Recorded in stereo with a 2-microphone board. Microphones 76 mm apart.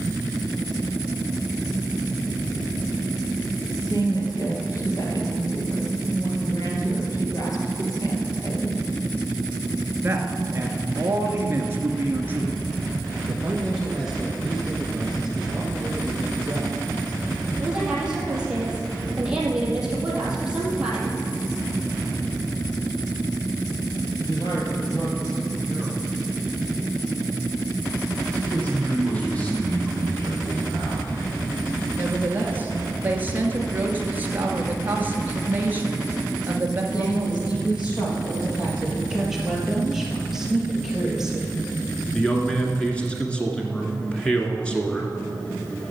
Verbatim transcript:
Seeing that the two guys in one grandeur, he grasped his hand tightly. That and all events would be untrue. The financial aspect of these enterprises is operated in the Under the happy circumstance, an animated Mister Woodhouse for some time. Desire for drugs and terror. Nevertheless, they sent a drill to discover the customs of nations, and the Bethlehem was deeply struck with the fact that the capture by gunshot sniffed curiously. The young man paced his consulting room in pale disorder.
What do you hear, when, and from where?
3.9 s a woman speaking: 55° left (ahead or behind), 3 m
10.0 s a man speaking: 30° right (ahead or behind), 1.4 m
13.2 s a man speaking: 10° right (ahead or behind), 1.4 m
17.6 s a woman speaking: 15° right (ahead or behind), 4 m
24.2 s a man speaking: 60° left (ahead or behind), 2.5 m
28.3 s a man speaking: 15° left (ahead or behind), 4 m
32.0 s a woman speaking: 25° right (ahead or behind), 1.6 m
36.9 s a woman speaking: 60° left (ahead or behind), 5 m
39.1 s a woman speaking: 10° right (ahead or behind), 3 m
42.1 s a man speaking: 15° left (ahead or behind), 1.9 m